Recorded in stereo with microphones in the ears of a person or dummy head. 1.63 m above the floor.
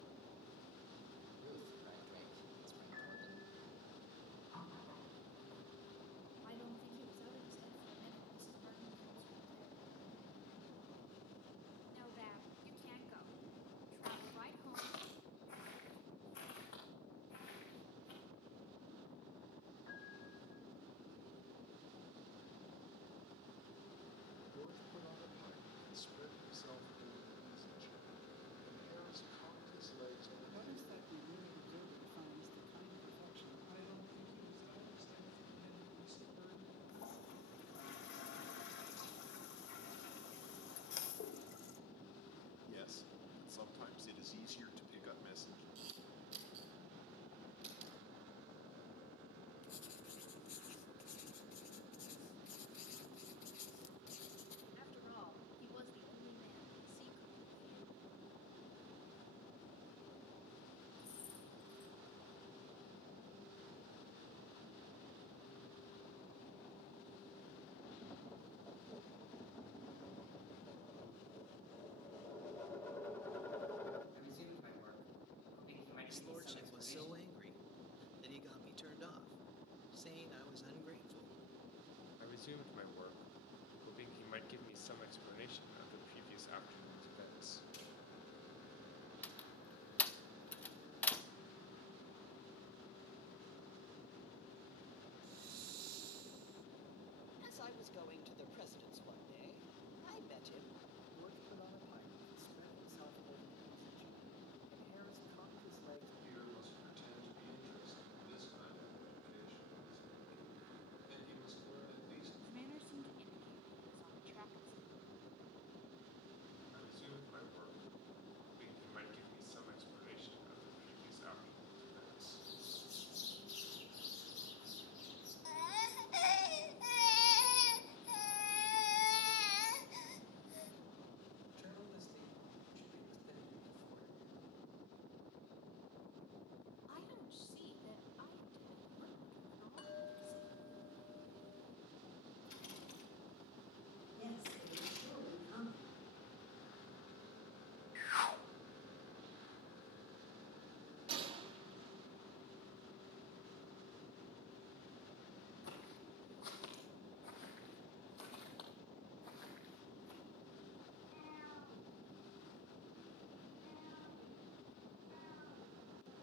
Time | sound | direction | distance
1.4 | a man speaking | 20° right (ahead or behind) | 3.5 m
2.9 | a piano | 15° right (ahead or behind) | 8 m
4.5 | a running tap | 20° left (ahead or behind) | 1.9 m
6.4 | a woman speaking | 15° left (ahead or behind) | 3.5 m
11.8 | a woman speaking | 60° left (ahead or behind) | 1.5 m
14.0 | footsteps | 65° left (ahead or behind) | 4 m
19.9 | a piano | 25° left (ahead or behind) | 1.3 m
24.5 | a man speaking | 30° left (ahead or behind) | 2 m
30.4 | a man speaking | 30° right (ahead or behind) | 0.8 m
33.7 | a woman speaking | 20° left (ahead or behind) | 10 m
36.9 | a toilet flushing | 60° left (ahead or behind) | 0.8 m
42.7 | a man speaking | 80° left | 1.5 m
45.8 | a camera shutter | 30° right (ahead or behind) | 4 m
49.6 | writing | 50° left (ahead or behind) | 0.8 m
54.8 | a woman speaking | 45° left (ahead or behind) | 2.5 m
61.0 | keys jangling | 80° left | 4 m
67.8 | tapping | 20° left (ahead or behind) | 1.0 m
74.1 | a man speaking | 30° left (ahead or behind) | 9.5 m
76.1 | a man speaking | 5° left (ahead or behind) | 1.3 m
82.2 | a man speaking | 55° left (ahead or behind) | 0.9 m
87.7 | a snare drum | 75° left (ahead or behind) | 9 m
89.2 | a door slam | 15° left (ahead or behind) | 0.7 m
95.2 | a hiss | 45° right (ahead or behind) | 0.6 m
97.4 | a man speaking | 45° left (ahead or behind) | 0.8 m
101.2 | a man speaking | 35° left (ahead or behind) | 1.9 m
106.2 | a man speaking | 5° left (ahead or behind) | 8 m
112.4 | a woman speaking | 10° right (ahead or behind) | 0.5 m
116.7 | a man speaking | 5° left (ahead or behind) | 7.5 m
122.2 | a bird | 45° left (ahead or behind) | 3 m
125.5 | a baby crying | 55° left (ahead or behind) | 0.6 m
131.5 | a man speaking | 75° left (ahead or behind) | 8 m
136.9 | a woman speaking | 60° left (ahead or behind) | 1.4 m
139.8 | a chime | 35° left (ahead or behind) | 1.9 m
142.4 | a rattle | 50° left (ahead or behind) | 4 m
144.2 | a woman speaking | centre (ahead or behind) | 8.5 m
147.9 | a whoosh | 55° left (ahead or behind) | 0.8 m
151.1 | a gunshot | 25° right (ahead or behind) | 0.8 m
155.6 | footsteps | 65° left (ahead or behind) | 4 m
161.0 | a cat meowing | 55° left (ahead or behind) | 7.5 m